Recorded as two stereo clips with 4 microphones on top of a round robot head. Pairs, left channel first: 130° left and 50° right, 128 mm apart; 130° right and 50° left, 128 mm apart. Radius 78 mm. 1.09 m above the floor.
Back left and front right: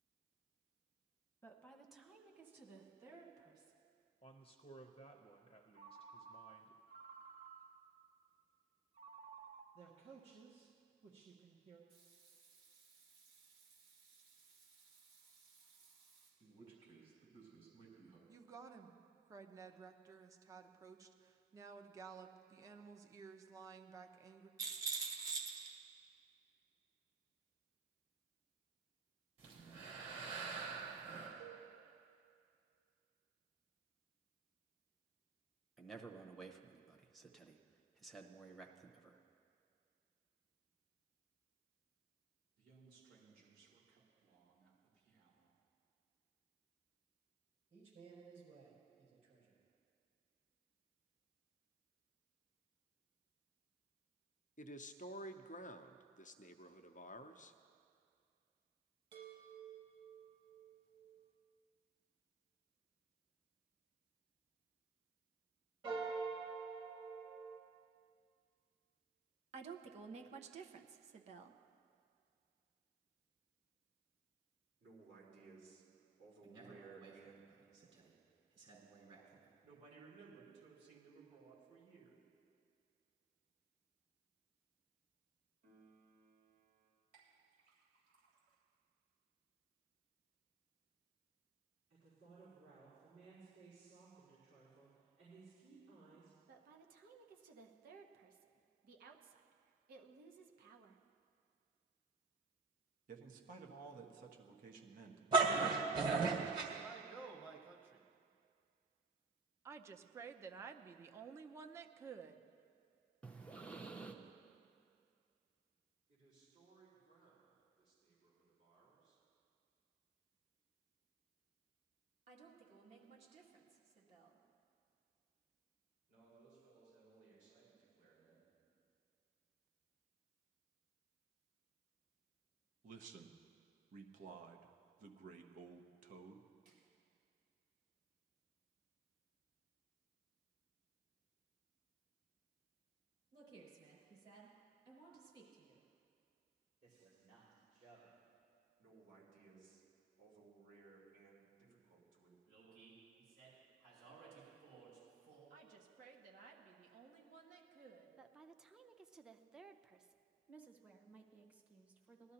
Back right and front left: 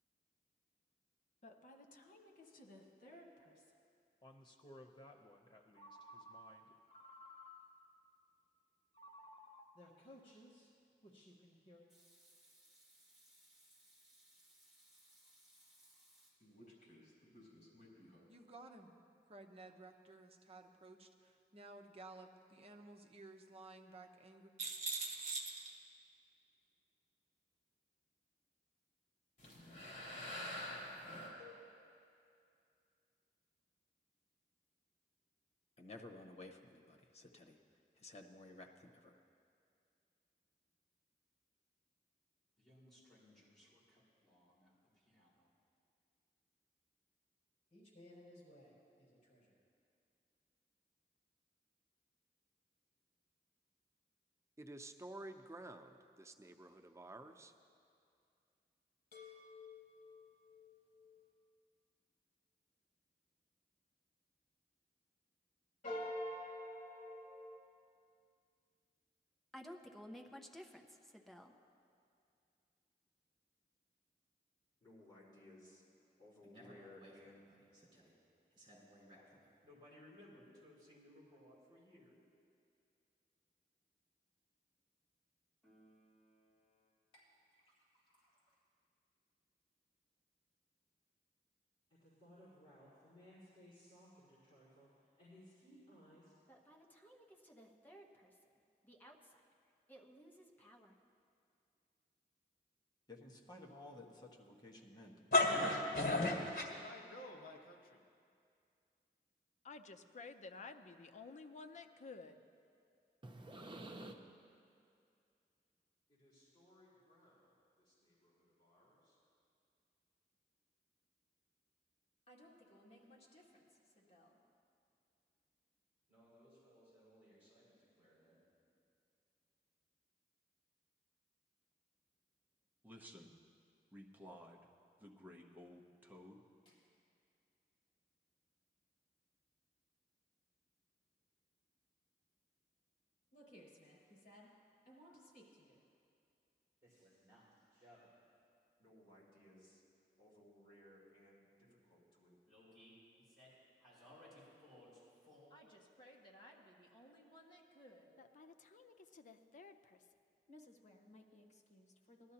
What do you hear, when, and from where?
1.4 s a woman speaking: 160° right, 0.9 m; by 3.8 s 110° right, 2.5 m
4.2 s a man speaking: 175° left, 0.7 m
5.8 s a ringtone: 85° right, 0.7 m
9.8 s a man speaking: 80° right, 1.3 m
11.9 s a running tap: 35° right, 4 m
16.4 s a man speaking: 95° right, 4 m
18.3 s a woman speaking: 10° left, 0.9 m
24.6 s a rattle: 15° left, 1.3 m
29.4 s breathing: 95° right, 4 m
31.4 s a cowbell: 90° right, 2 m
35.8 s a man speaking: 140° right, 1.0 m
42.6 s a man speaking: 45° right, 5 m
47.7 s a man speaking: 90° right, 5 m
54.6 s a man speaking: 120° left, 0.6 m
59.1 s a chime: 105° right, 4 m
65.8 s a piano: 105° right, 2 m
69.5 s a woman speaking: 40° right, 0.9 m
74.8 s a man speaking: 70° right, 4 m
76.4 s a man speaking: 5° right, 5.5 m
79.6 s a man speaking: 10° right, 3.5 m
85.6 s a piano: 40° right, 3 m
87.1 s a clink: 75° right, 3.5 m
91.9 s a woman speaking: 75° right, 4.5 m
96.5 s a woman speaking: 50° right, 1.1 m
103.1 s a man speaking: 70° right, 1.3 m
105.3 s a dog barking: 105° right, 1.7 m
106.8 s a man speaking: 125° right, 1.2 m
109.7 s a woman speaking: 120° right, 0.6 m
113.2 s breathing: 55° left, 0.8 m
116.1 s a man speaking: 75° right, 4.5 m
122.3 s a woman speaking: 90° right, 2 m
126.1 s a man speaking: 25° right, 5.5 m
132.8 s a man speaking: 25° right, 1.0 m
136.7 s crushing: 75° right, 2.5 m
143.3 s a woman speaking: 105° right, 5 m
146.8 s a man speaking: 15° right, 3 m
148.8 s a man speaking: 75° right, 3 m
152.5 s a man speaking: 40° right, 5 m
155.5 s a woman speaking: 75° right, 1.6 m
158.2 s a woman speaking: 135° right, 0.6 m
160.5 s a woman speaking: 130° right, 1.1 m